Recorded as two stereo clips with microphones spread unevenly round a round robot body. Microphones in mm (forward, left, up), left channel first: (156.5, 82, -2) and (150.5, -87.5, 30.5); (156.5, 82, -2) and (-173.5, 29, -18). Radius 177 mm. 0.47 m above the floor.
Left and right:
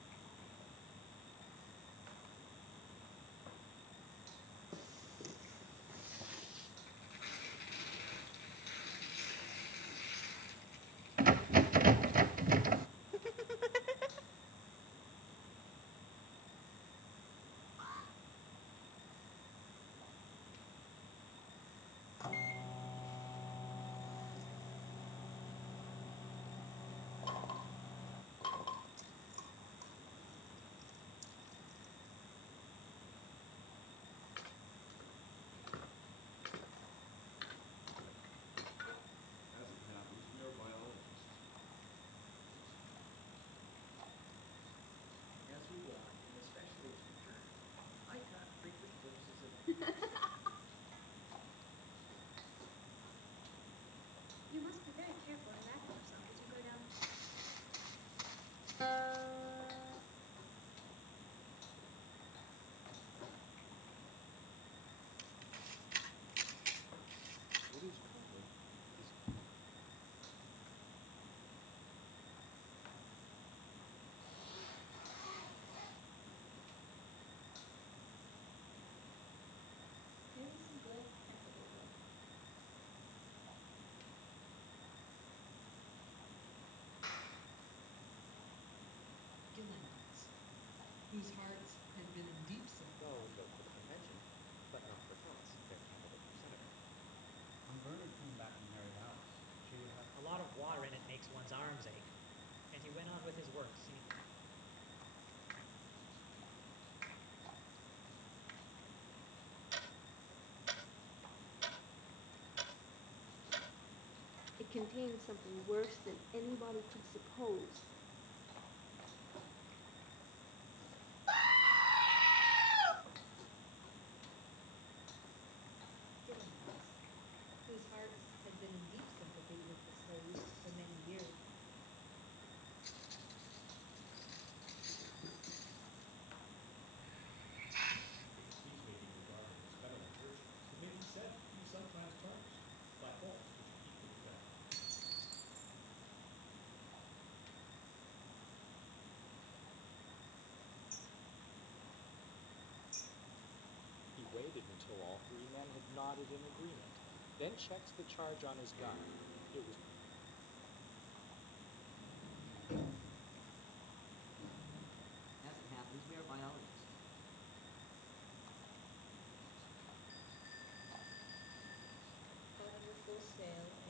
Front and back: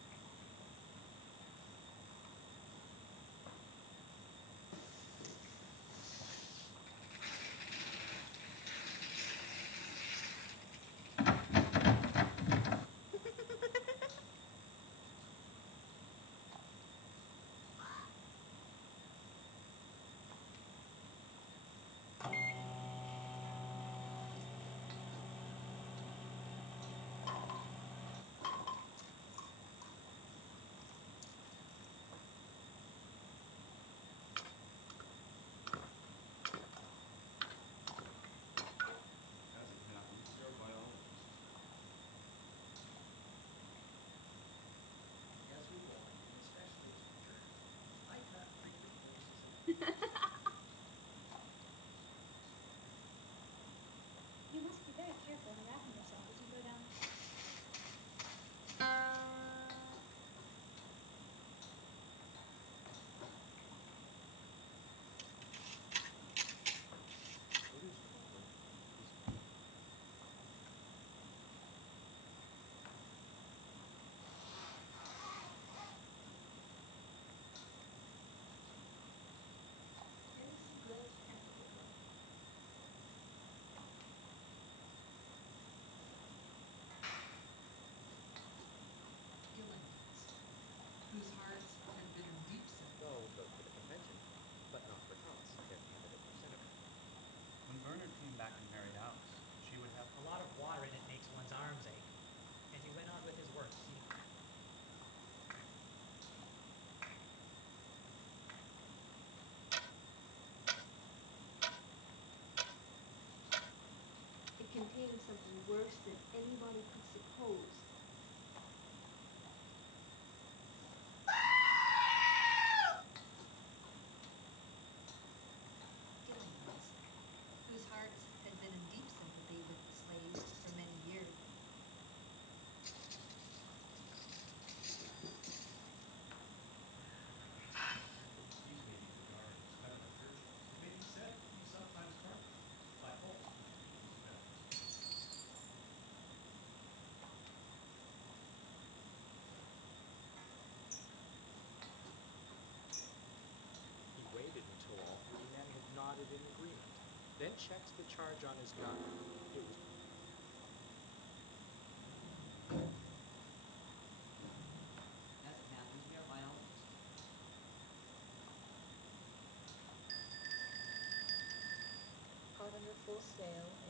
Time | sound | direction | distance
4.7 | footsteps | 25° right | 6 m
6.9 | tearing paper | 70° left | 5.5 m
11.2 | a rattle | 50° right | 0.6 m
13.1 | laughter | 15° left | 0.7 m
17.8 | an alarm | 15° right | 6.5 m
22.2 | a microwave | 100° left | 0.5 m
27.2 | knocking | 35° left | 2.5 m
29.0 | chewing | 45° right | 4.5 m
34.4 | chopping | 135° left | 2 m
39.5 | a man speaking | 30° left | 6 m
45.5 | a man speaking | 10° right | 7 m
49.7 | laughter | 115° left | 0.7 m
54.5 | a woman speaking | 100° right | 2.5 m
56.9 | crumpling | 25° right | 3.5 m
58.8 | a guitar | 170° right | 1.2 m
65.2 | a camera shutter | 115° right | 1.6 m
67.7 | a man speaking | 60° right | 1.1 m
69.3 | an explosion | 170° left | 1.3 m
74.2 | a zipper | 30° left | 9 m
80.3 | a woman speaking | 35° right | 6.5 m
87.0 | a clap | 20° left | 5.5 m
89.5 | a woman speaking | 45° right | 5 m
93.0 | a man speaking | 75° left | 1.2 m
97.7 | a man speaking | 170° right | 1.8 m
100.2 | a man speaking | 55° right | 2.5 m
104.1 | a clap | 85° right | 3 m
109.7 | ticking | 125° right | 0.8 m
114.6 | a woman speaking | 15° left | 1.4 m
121.3 | a scream | 25° right | 3 m
126.2 | a woman speaking | 150° right | 2 m
130.3 | writing | 130° left | 2.5 m
132.8 | cutlery clinking | 75° left | 4.5 m
137.0 | a hiss | 75° right | 0.8 m
138.6 | a man speaking | 40° right | 5.5 m
144.7 | dishes clattering | 110° right | 1.0 m
150.9 | hammering | 50° left | 8.5 m
154.2 | a man speaking | 55° left | 1.0 m
158.8 | a piano | 110° left | 0.6 m
162.0 | a sliding door | 45° left | 6.5 m
165.4 | a man speaking | 10° left | 5 m
170.1 | a bell | straight behind | 0.5 m
172.6 | a woman speaking | 90° left | 1.8 m